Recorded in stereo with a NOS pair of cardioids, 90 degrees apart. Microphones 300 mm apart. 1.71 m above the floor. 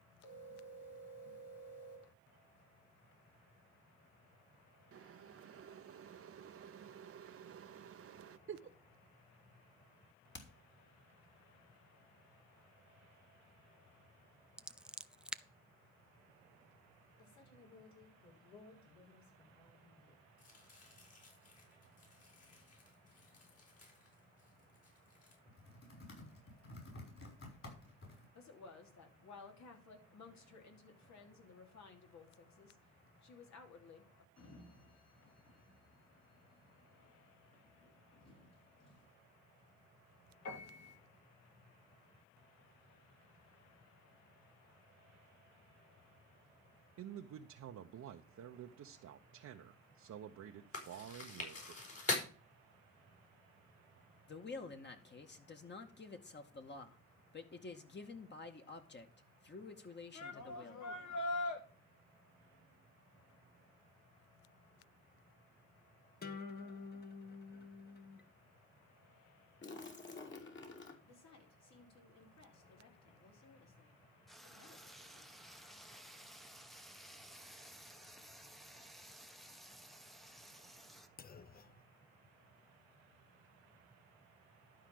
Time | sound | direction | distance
0.2 | a phone ringing | 55° left | 3 m
4.9 | boiling | 50° right | 0.9 m
8.5 | a giggle | 45° right | 1.5 m
10.3 | hammering | 35° left | 2.5 m
14.6 | scissors | 5° right | 0.5 m
17.2 | a woman speaking | 70° left | 6 m
20.4 | chopping | 50° left | 5.5 m
25.5 | typing on a keyboard | 45° left | 6 m
28.4 | a woman speaking | 65° left | 3 m
34.4 | a sliding door | 60° left | 5.5 m
40.5 | a piano | 55° left | 9 m
47.0 | a man speaking | 65° right | 1.0 m
50.7 | chewing | 50° left | 4.5 m
54.3 | a man speaking | 35° left | 2 m
60.1 | a shout | 70° left | 3 m
66.2 | a guitar | 30° left | 1.7 m
69.6 | a splash | 40° left | 3 m
71.0 | a woman speaking | 60° left | 4.5 m
74.3 | frying | straight ahead | 1.1 m
81.2 | a clunk | 30° left | 0.6 m